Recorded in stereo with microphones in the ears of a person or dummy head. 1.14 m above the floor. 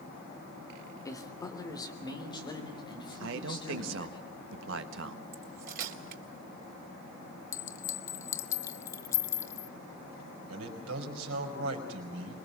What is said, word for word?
If butlers, maids, linen, and I don't think so, replied Tom. But it doesn't sound right to me.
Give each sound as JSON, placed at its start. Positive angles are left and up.
{"t": 1.1, "sound": "a man speaking", "side_deg": 15, "distance_m": 2.5}
{"t": 3.2, "sound": "a man speaking", "side_deg": -65, "distance_m": 1.5}
{"t": 5.3, "sound": "cutlery clinking", "side_deg": -45, "distance_m": 1.9}
{"t": 7.5, "sound": "a clink", "side_deg": 20, "distance_m": 1.4}
{"t": 10.5, "sound": "a man speaking", "side_deg": -90, "distance_m": 5.0}